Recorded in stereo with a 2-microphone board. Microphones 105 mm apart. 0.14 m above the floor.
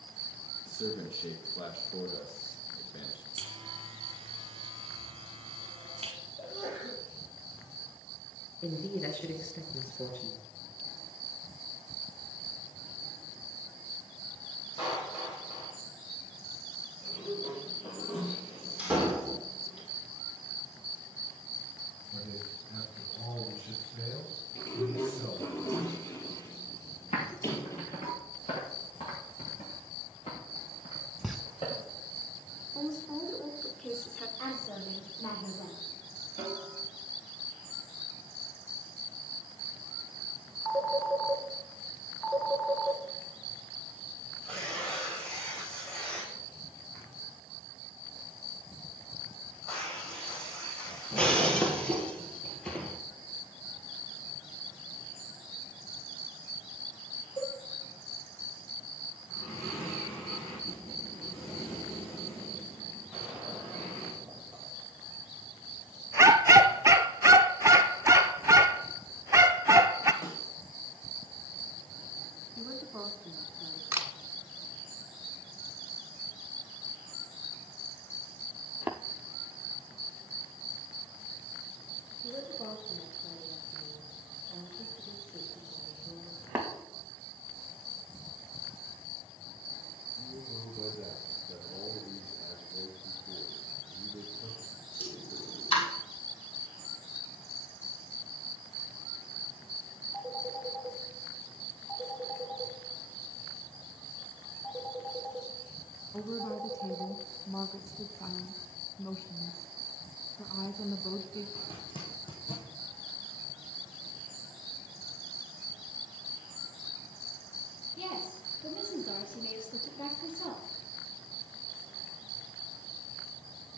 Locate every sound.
0.7 s a man speaking: 50° left (ahead or behind), 2.0 m
3.4 s a buzzer: 60° right (ahead or behind), 1.5 m
6.4 s a sneeze: 75° left (ahead or behind), 5 m
8.6 s a man speaking: 20° left (ahead or behind), 2.5 m
14.8 s a clap: 50° left (ahead or behind), 4.5 m
17.0 s a sliding door: 75° left (ahead or behind), 5 m
18.8 s a door slam: 10° right (ahead or behind), 4 m
22.1 s a man speaking: 75° left (ahead or behind), 7.5 m
24.6 s a sliding door: 30° left (ahead or behind), 4 m
27.1 s typing on a keyboard: 80° left, 5.5 m
31.2 s a pop: centre (ahead or behind), 1.1 m
32.8 s a woman speaking: 5° left (ahead or behind), 1.3 m
34.4 s a woman speaking: 25° left (ahead or behind), 5 m
36.4 s a snare drum: 75° left (ahead or behind), 7 m
40.6 s a phone ringing: 15° left (ahead or behind), 1.4 m
44.5 s tearing paper: 10° left (ahead or behind), 6 m
51.1 s breaking glass: 10° left (ahead or behind), 2 m
57.4 s a cowbell: 30° left (ahead or behind), 6.5 m
59.3 s breathing: 25° left (ahead or behind), 5.5 m
63.1 s a gunshot: 10° right (ahead or behind), 4 m
66.2 s a dog barking: 30° right (ahead or behind), 0.7 m
70.2 s a snare drum: 30° left (ahead or behind), 1.9 m
72.6 s a woman speaking: 20° right (ahead or behind), 1.1 m
73.9 s a camera shutter: 25° right (ahead or behind), 1.0 m
78.9 s tapping: 15° right (ahead or behind), 0.7 m
82.2 s a woman speaking: 20° left (ahead or behind), 6 m
86.5 s tapping: 15° right (ahead or behind), 3 m
90.2 s a man speaking: 5° right (ahead or behind), 3 m
95.0 s a pop: 75° left (ahead or behind), 3 m
100.1 s a phone ringing: 25° left (ahead or behind), 2.5 m
106.1 s a woman speaking: 30° left (ahead or behind), 1.1 m
111.5 s a zipper: 55° left (ahead or behind), 3 m
118.0 s a woman speaking: 50° left (ahead or behind), 3 m